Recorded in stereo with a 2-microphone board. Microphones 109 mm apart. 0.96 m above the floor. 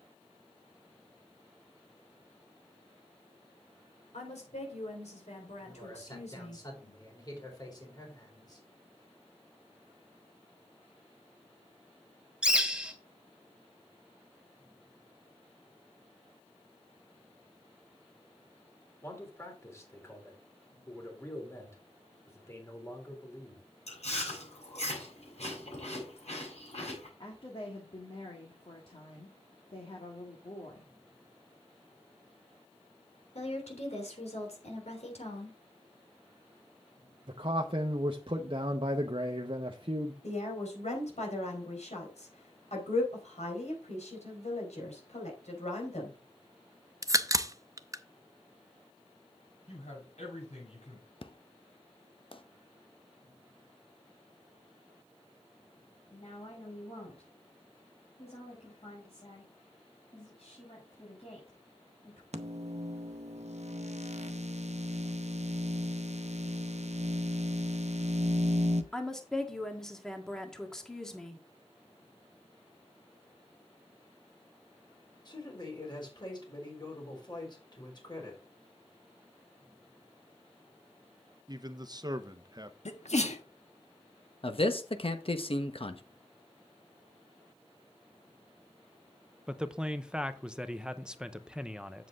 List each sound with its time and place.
4.1 s a woman speaking: 80° left, 4 m
5.6 s a man speaking: 35° left (ahead or behind), 4.5 m
12.4 s a bird: 10° right (ahead or behind), 2.5 m
19.0 s a man speaking: 25° left (ahead or behind), 3 m
23.9 s chewing: 70° left (ahead or behind), 6 m
27.2 s a woman speaking: 50° left (ahead or behind), 1.6 m
33.4 s a woman speaking: 70° left (ahead or behind), 3.5 m
37.3 s a man speaking: 50° right (ahead or behind), 0.8 m
40.2 s a woman speaking: 80° left, 4 m
47.0 s a crack: 30° right (ahead or behind), 0.5 m
49.7 s a man speaking: 80° left, 7 m
51.2 s an explosion: 50° left (ahead or behind), 0.6 m
56.1 s a woman speaking: 60° left (ahead or behind), 5.5 m
62.3 s a microwave: 75° right (ahead or behind), 0.7 m
68.9 s a woman speaking: 5° left (ahead or behind), 1.7 m
75.2 s a man speaking: 40° left (ahead or behind), 4 m
81.5 s a man speaking: 35° right (ahead or behind), 0.7 m
82.8 s a sneeze: 75° left (ahead or behind), 1.3 m
84.4 s a man speaking: 55° left (ahead or behind), 1.1 m
89.5 s a man speaking: 5° right (ahead or behind), 0.6 m